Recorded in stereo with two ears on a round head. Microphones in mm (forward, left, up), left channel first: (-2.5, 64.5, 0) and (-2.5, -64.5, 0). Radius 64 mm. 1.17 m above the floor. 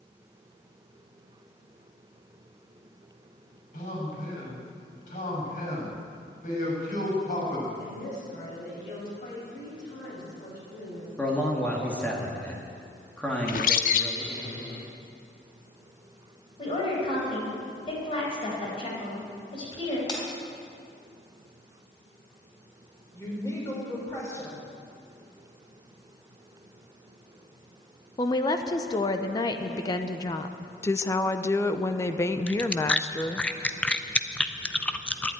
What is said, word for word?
Tom Penn. Tom Penn. They have killed Papa. And this part of it, Joe was prayed three times before he knew. For a long while he sat like that, crying as he wrote. We ordered coffee, big black stuff like chocolate, which Peter... You needle to press him. When we left his door, the night had begun to drop. 'Tis how I do it when they bain't here, master.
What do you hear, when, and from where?
3.7 s a man speaking: 60° left (ahead or behind), 6.5 m
7.8 s a woman speaking: 65° left (ahead or behind), 7.5 m
11.2 s a man speaking: 10° left (ahead or behind), 1.8 m
13.5 s a bird: 65° left (ahead or behind), 1.1 m
16.6 s a woman speaking: 40° left (ahead or behind), 5 m
20.1 s breaking glass: 30° left (ahead or behind), 3.5 m
23.1 s a woman speaking: 20° left (ahead or behind), 4.5 m
28.2 s a woman speaking: 25° left (ahead or behind), 0.8 m
30.8 s a woman speaking: 20° left (ahead or behind), 0.6 m
32.5 s chewing: 10° left (ahead or behind), 0.5 m